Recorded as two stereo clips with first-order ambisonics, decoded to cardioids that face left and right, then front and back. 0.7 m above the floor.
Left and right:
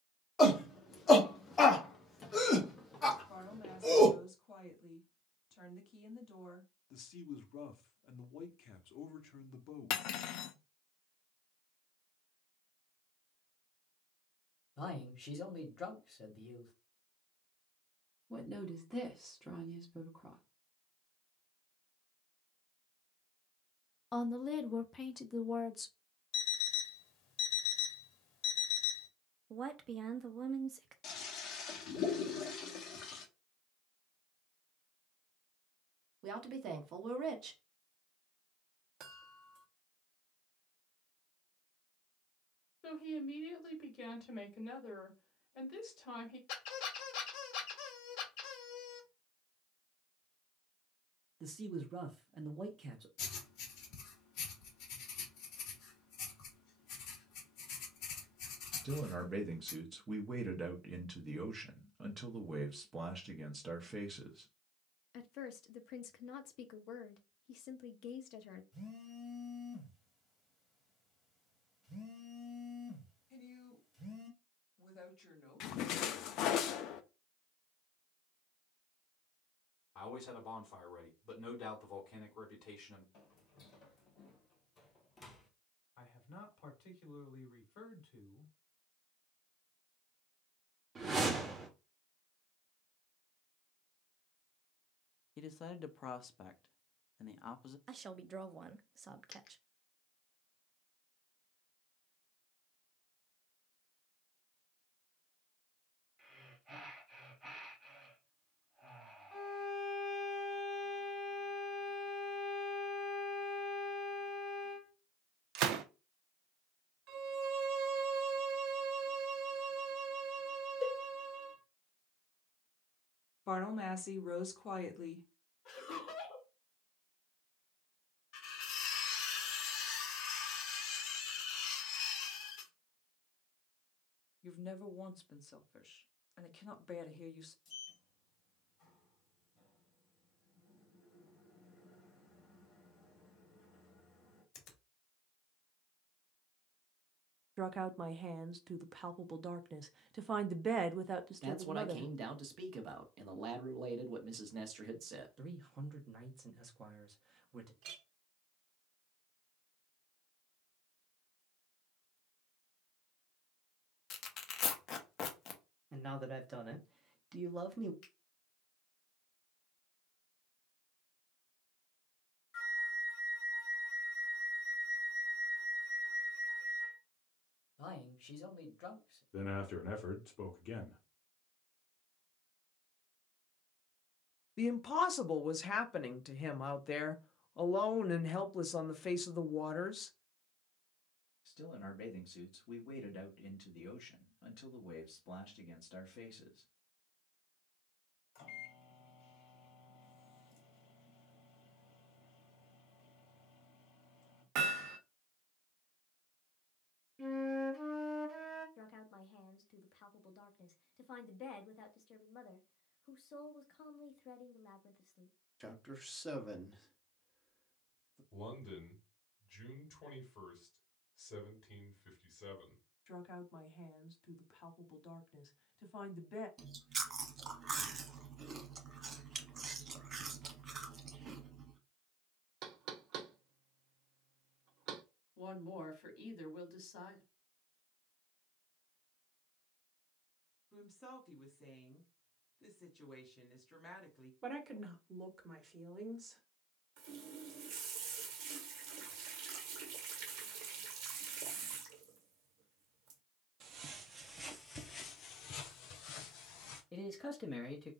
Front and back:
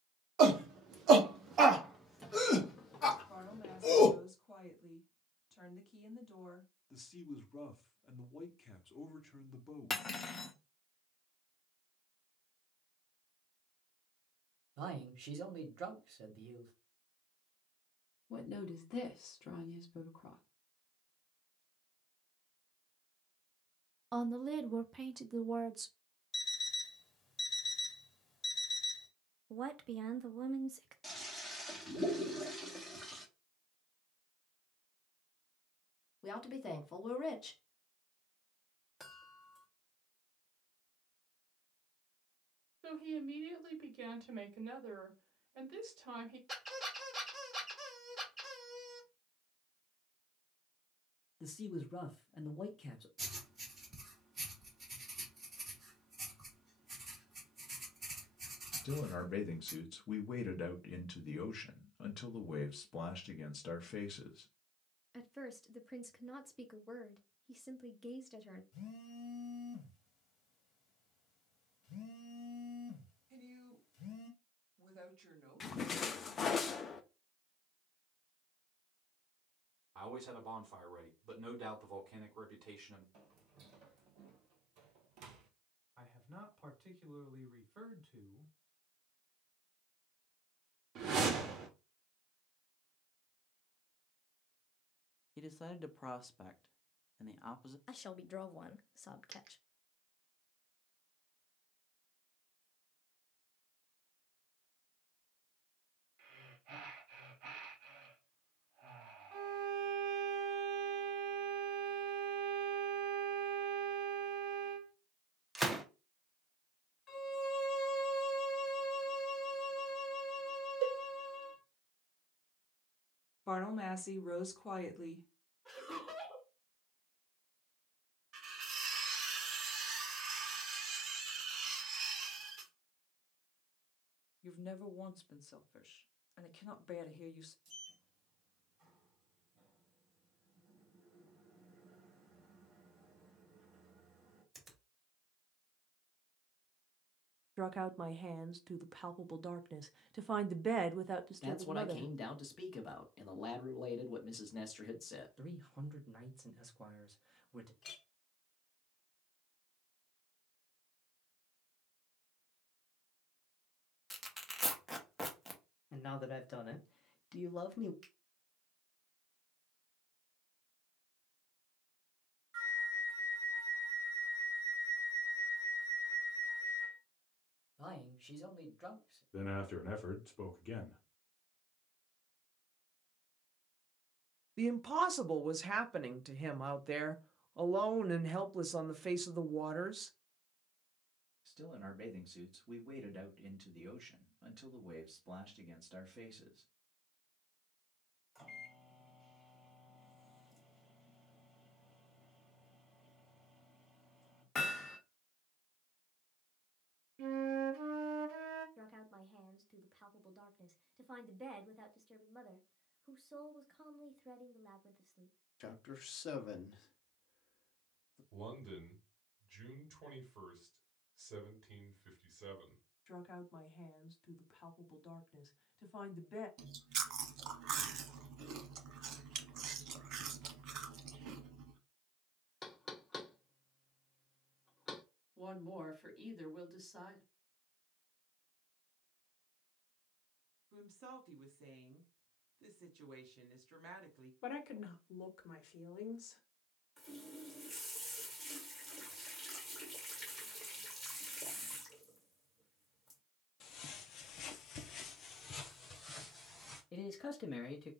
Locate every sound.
0.4 s a shout: 155° left, 1.6 m; by 4.2 s 5° left, 1.3 m
3.3 s a woman speaking: 60° left, 1.4 m
6.9 s a man speaking: 70° left, 1.0 m
9.9 s cutlery clinking: 70° left, 0.6 m
14.8 s a man speaking: 155° left, 1.6 m
18.3 s a woman speaking: straight ahead, 1.1 m
24.1 s a woman speaking: 130° left, 0.6 m
26.3 s an alarm clock: 70° left, 1.2 m
29.5 s a woman speaking: 140° right, 0.7 m
31.0 s a toilet flushing: 100° left, 1.4 m
36.2 s a woman speaking: 60° right, 1.3 m
39.0 s a chime: 85° right, 1.3 m
42.8 s a woman speaking: 145° left, 1.8 m
46.5 s a squeak: 100° left, 1.7 m
51.4 s a man speaking: 50° right, 0.7 m
53.2 s writing: 110° left, 1.8 m
58.7 s a man speaking: 30° right, 0.7 m
65.1 s a woman speaking: 90° left, 0.7 m
68.7 s a phone buzzing: 5° left, 1.4 m
73.3 s a woman speaking: 145° left, 2.0 m
75.6 s a splash: 60° left, 0.5 m
80.0 s a man speaking: 140° left, 2 m
83.1 s footsteps: 140° left, 2.5 m; by 85.5 s 170° left, 1.0 m
86.0 s a man speaking: 105° left, 2 m
91.0 s a whoosh: 155° right, 1.1 m
95.4 s a man speaking: 65° left, 0.6 m
97.9 s a woman speaking: 45° right, 0.5 m
99.3 s a dropped coin: 140° left, 0.7 m
106.2 s breathing: 170° right, 1.0 m
109.3 s a violin: 160° left, 0.8 m
115.5 s a gunshot: 95° right, 0.7 m
117.1 s a violin: 60° right, 1.0 m
120.8 s a cowbell: 165° left, 0.8 m
123.5 s a woman speaking: 60° left, 1.2 m
125.7 s laughter: 90° left, 1.4 m
128.3 s cutlery clinking: 120° left, 1.1 m
134.4 s a woman speaking: 35° left, 0.7 m
137.7 s a sliding door: 145° left, 2.5 m
144.5 s a finger snap: 110° left, 2 m
147.6 s a woman speaking: 125° right, 0.6 m
151.4 s a man speaking: 60° right, 1.0 m
155.4 s a man speaking: 110° right, 1.0 m
157.8 s a clink: 60° right, 0.8 m
164.1 s tearing paper: 90° left, 0.8 m
165.9 s a man speaking: 25° right, 1.1 m
168.0 s a finger snap: 120° left, 2 m
172.5 s a flute: 145° left, 2 m
177.8 s a man speaking: 85° left, 1.8 m
179.3 s a man speaking: 55° left, 1.0 m
184.6 s a woman speaking: 125° left, 0.6 m
191.4 s a man speaking: 115° left, 1.4 m
198.3 s a microwave: 90° left, 1.8 m
204.6 s hammering: 65° right, 1.5 m
207.2 s a flute: 170° right, 0.7 m
208.8 s a woman speaking: 105° left, 1.1 m
215.6 s a man speaking: 5° right, 0.9 m
218.3 s a man speaking: 140° left, 2 m
223.1 s a woman speaking: 50° left, 1.2 m
226.6 s chewing: 150° right, 0.8 m
232.6 s knocking: 70° right, 0.6 m
235.4 s a woman speaking: 90° left, 1.9 m
240.7 s a woman speaking: 165° left, 1.7 m
244.4 s a woman speaking: 20° right, 1.2 m
247.0 s a running tap: 95° right, 1.5 m
253.6 s footsteps: 45° right, 1.1 m; by 256.8 s 80° left, 1.8 m
256.9 s a man speaking: 30° left, 0.8 m